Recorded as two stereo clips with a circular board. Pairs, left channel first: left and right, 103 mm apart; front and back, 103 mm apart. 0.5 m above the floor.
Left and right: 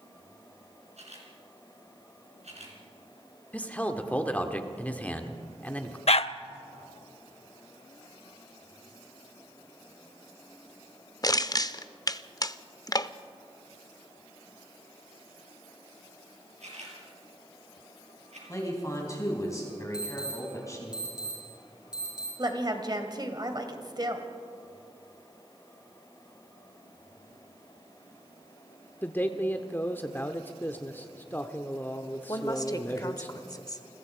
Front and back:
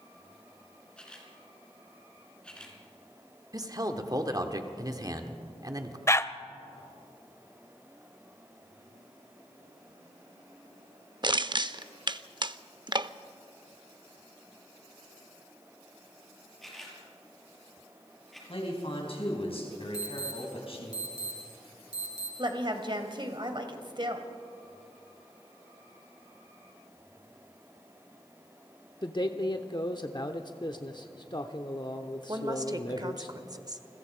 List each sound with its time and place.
1.0 s a camera shutter: 80° right, 4 m
3.5 s a man speaking: 160° left, 1.4 m
6.1 s a dog barking: 65° left, 0.5 m
11.2 s crushing: 140° left, 0.5 m
16.6 s a camera shutter: 90° right, 5.5 m
18.5 s a man speaking: 30° left, 4 m
19.9 s an alarm: 175° right, 7.5 m
22.4 s a woman speaking: 140° right, 2 m
29.0 s a man speaking: 25° left, 0.9 m
32.3 s a woman speaking: 135° left, 1.4 m